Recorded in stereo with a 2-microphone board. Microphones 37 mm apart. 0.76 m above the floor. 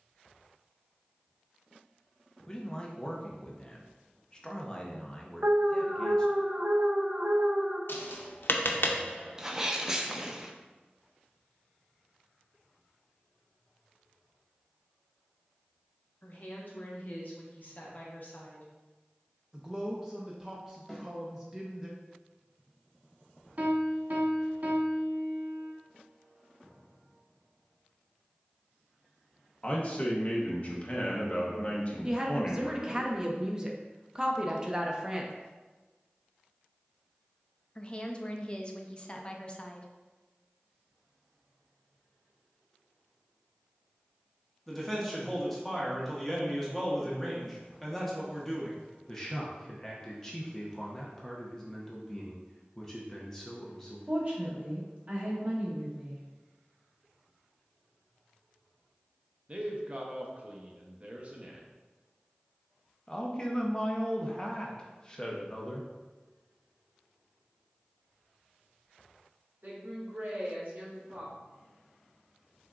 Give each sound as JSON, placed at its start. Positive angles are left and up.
{"t": 2.5, "sound": "a man speaking", "side_deg": 20, "distance_m": 0.7}
{"t": 5.4, "sound": "an alarm", "side_deg": -60, "distance_m": 0.6}
{"t": 7.9, "sound": "tapping", "side_deg": 75, "distance_m": 0.6}
{"t": 9.4, "sound": "a sneeze", "side_deg": -15, "distance_m": 0.6}
{"t": 16.2, "sound": "a woman speaking", "side_deg": 50, "distance_m": 1.2}
{"t": 19.5, "sound": "a man speaking", "side_deg": -15, "distance_m": 0.6}
{"t": 20.9, "sound": "a snare drum", "side_deg": 5, "distance_m": 1.5}
{"t": 23.6, "sound": "a piano", "side_deg": -50, "distance_m": 1.0}
{"t": 29.6, "sound": "a man speaking", "side_deg": 35, "distance_m": 1.0}
{"t": 32.0, "sound": "a woman speaking", "side_deg": -20, "distance_m": 0.7}
{"t": 37.8, "sound": "a woman speaking", "side_deg": 25, "distance_m": 0.5}
{"t": 44.7, "sound": "a man speaking", "side_deg": 5, "distance_m": 1.2}
{"t": 49.1, "sound": "a man speaking", "side_deg": 15, "distance_m": 0.6}
{"t": 54.1, "sound": "a woman speaking", "side_deg": -40, "distance_m": 1.9}
{"t": 59.5, "sound": "a man speaking", "side_deg": -35, "distance_m": 0.8}
{"t": 63.1, "sound": "a man speaking", "side_deg": 20, "distance_m": 0.7}
{"t": 69.6, "sound": "a woman speaking", "side_deg": -60, "distance_m": 2.0}